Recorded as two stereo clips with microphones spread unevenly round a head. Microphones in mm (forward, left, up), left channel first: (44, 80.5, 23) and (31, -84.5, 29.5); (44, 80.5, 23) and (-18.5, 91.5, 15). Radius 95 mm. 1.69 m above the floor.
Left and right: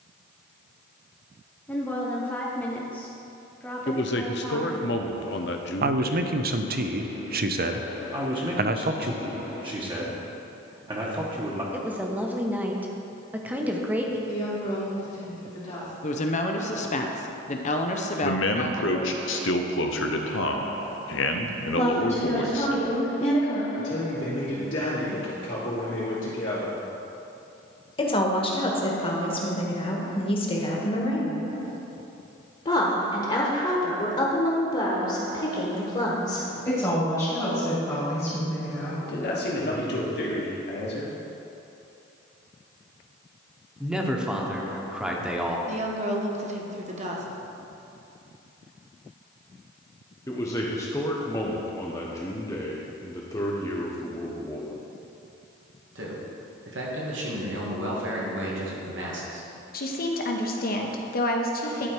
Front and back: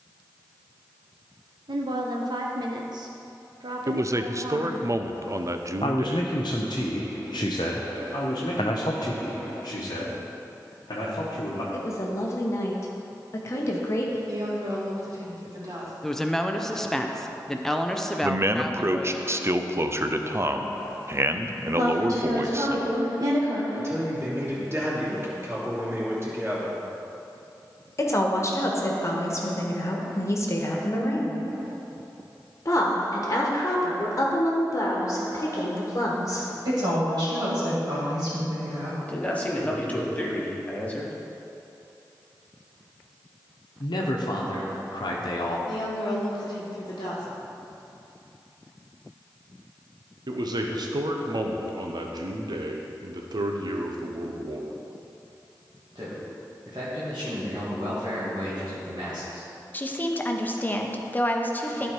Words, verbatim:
It was a historic moment on that I June was day. making some tea, she said, I was and making I some thought you tea, she said, and I thought you were It was a lovely night, a kind of great The young girl looked at him with a dusk. There was a moment of suspense. Then Eleanor The Savell man grabbed the approached bowl. still closer to Tom, and, in a Welcome lower to a voice, coffee and a I carpet. tell you, they made a daddy-looking couple when they were together. It's all washed out, said Polly, smoothing it out, and he stayed out in the rain. Bob and Alf Cropper were up among the boughs, picking the plums. It's all washed out, said Polly, smoothing it out. Did not seem to help you to a degree, I answered. Never, father, cried they all. The young girl looked at him through the dusk. It was a historic moment on that June day in the third year of the World War. two. Effect of machinery on the welfare and wages of the masses. She seemed to understand, though I was too faint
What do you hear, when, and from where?
1.7 s a woman speaking: 170° left, 1.0 m
3.9 s a man speaking: 125° left, 0.5 m
5.8 s a man speaking: 60° right, 0.6 m
8.1 s a man speaking: 35° right, 1.1 m
11.7 s a woman speaking: 20° right, 0.8 m
14.3 s a woman speaking: 140° left, 2.5 m
16.0 s a woman speaking: 65° left, 0.5 m
18.2 s a man speaking: 115° left, 0.7 m
21.8 s a woman speaking: 145° left, 1.1 m
23.7 s a man speaking: 120° left, 3 m
28.0 s a woman speaking: 25° left, 1.4 m
32.6 s a woman speaking: 30° left, 1.3 m
36.6 s a woman speaking: 160° left, 3 m
39.0 s a man speaking: 60° left, 1.5 m
43.8 s a man speaking: 10° right, 1.1 m
45.7 s a woman speaking: 45° right, 1.3 m
50.3 s a man speaking: 160° left, 0.9 m
56.0 s a man speaking: 125° right, 1.5 m
59.7 s a woman speaking: 50° left, 1.0 m